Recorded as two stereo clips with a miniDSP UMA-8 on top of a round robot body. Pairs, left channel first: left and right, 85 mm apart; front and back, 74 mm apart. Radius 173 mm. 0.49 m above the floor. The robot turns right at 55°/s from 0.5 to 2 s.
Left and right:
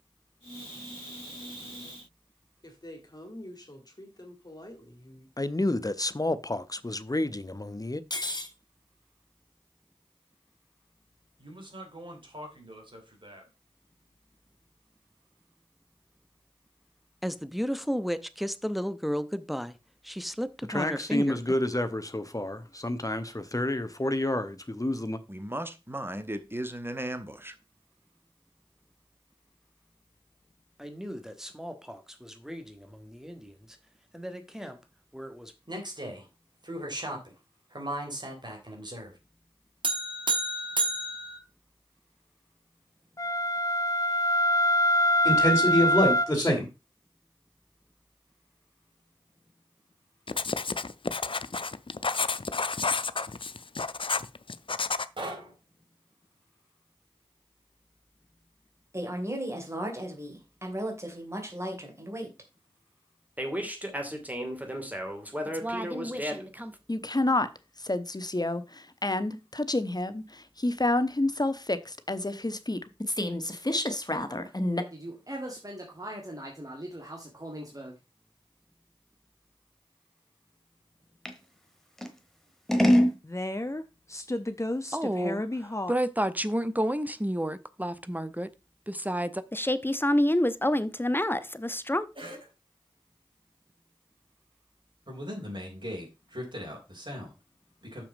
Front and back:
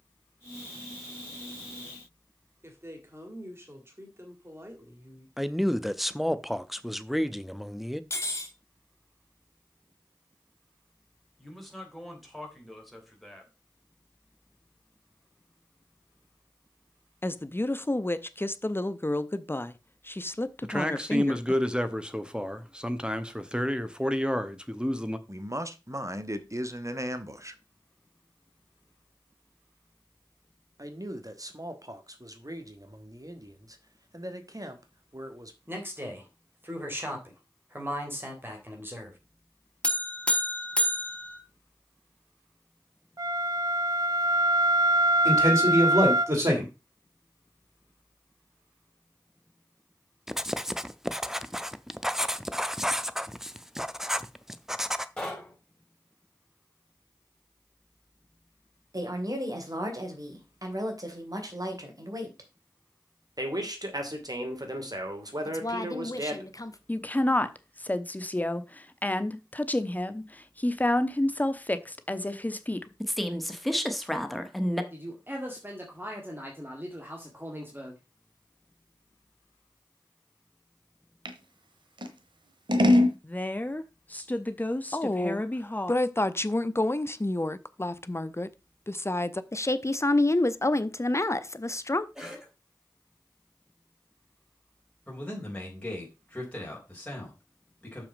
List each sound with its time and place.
2.6 s a woman speaking: 125° left, 2.5 m
5.4 s a man speaking: 95° left, 0.8 m
8.1 s cutlery clinking: 50° left, 2.0 m
11.4 s a man speaking: 90° right, 3.5 m
17.2 s a woman speaking: 5° right, 1.0 m
20.6 s a man speaking: 110° left, 1.1 m
25.3 s a man speaking: 150° right, 1.3 m
30.8 s a man speaking: 175° right, 1.8 m
35.7 s a man speaking: 120° right, 3.5 m
39.8 s a buzzer: 75° right, 1.7 m
43.2 s a flute: 140° left, 1.0 m
45.2 s a man speaking: 145° left, 3 m
50.3 s writing: 95° left, 0.5 m
55.2 s knocking: 80° right, 4 m
58.9 s a woman speaking: 145° right, 3 m
63.4 s a man speaking: 160° right, 3 m
65.5 s a woman speaking: 25° right, 1.7 m
66.9 s a woman speaking: 65° left, 1.0 m
73.0 s a woman speaking: 90° left, 1.6 m
74.9 s a man speaking: 125° right, 2 m
81.2 s scissors: 175° left, 1.0 m
83.2 s a woman speaking: 55° left, 0.8 m
84.9 s a woman speaking: 30° right, 1.0 m
89.5 s a woman speaking: 35° left, 0.9 m
92.2 s a cough: 100° right, 4 m
95.1 s a man speaking: 75° right, 4 m